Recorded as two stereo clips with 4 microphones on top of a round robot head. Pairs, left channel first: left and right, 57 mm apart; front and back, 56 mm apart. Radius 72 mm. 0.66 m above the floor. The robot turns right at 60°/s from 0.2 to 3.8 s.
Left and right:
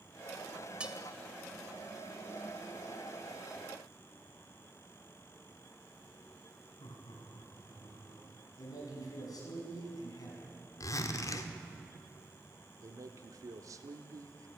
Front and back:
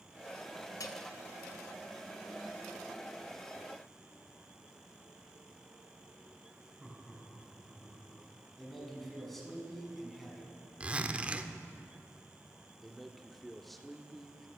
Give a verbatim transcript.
They make you feel sleepy and happy. They make you feel sleepy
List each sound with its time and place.
0.8 s cutlery clinking: 15° right, 2 m; by 1.0 s 5° right, 2 m
6.8 s laughter: 90° left, 5.5 m
8.6 s a man speaking: 90° left, 7.5 m
10.8 s a zipper: 115° left, 1.8 m
12.8 s a man speaking: 85° right, 1.8 m